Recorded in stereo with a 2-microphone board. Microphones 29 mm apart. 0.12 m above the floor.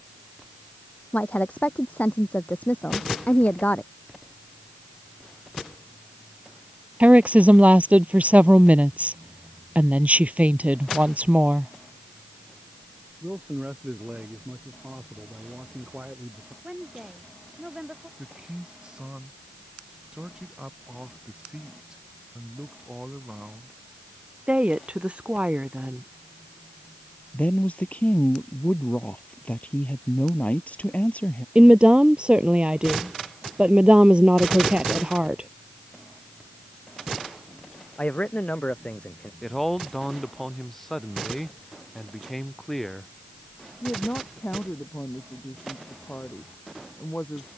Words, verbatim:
White had expected sentence of dismissal, and he had got it. Paroxysm lasted for several minutes, and then she fainted once more. Wilson rested his leg as much as possible by walking quietly beside... Wednesday, November fourth. The king's son started up off the seat and looked all around. Say it to the squire, then. Then was the king wood-wroth that he had no knight to answer him. In Madame, certainly I do. But Madame is not a coquette at heart. I have written a number of things in... It all dawned upon him suddenly, and became clear. He had not counted upon this addition to the party, and was as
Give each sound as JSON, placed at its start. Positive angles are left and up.
{"t": 1.1, "sound": "a woman speaking", "side_deg": 65}
{"t": 7.0, "sound": "a woman speaking", "side_deg": -60}
{"t": 13.2, "sound": "a man speaking", "side_deg": -40}
{"t": 16.6, "sound": "a woman speaking", "side_deg": -25}
{"t": 18.2, "sound": "a man speaking", "side_deg": -25}
{"t": 24.5, "sound": "a woman speaking", "side_deg": -55}
{"t": 27.3, "sound": "a woman speaking", "side_deg": 60}
{"t": 31.6, "sound": "a woman speaking", "side_deg": -45}
{"t": 38.0, "sound": "a man speaking", "side_deg": 60}
{"t": 39.4, "sound": "a man speaking", "side_deg": 15}
{"t": 43.8, "sound": "a woman speaking", "side_deg": 75}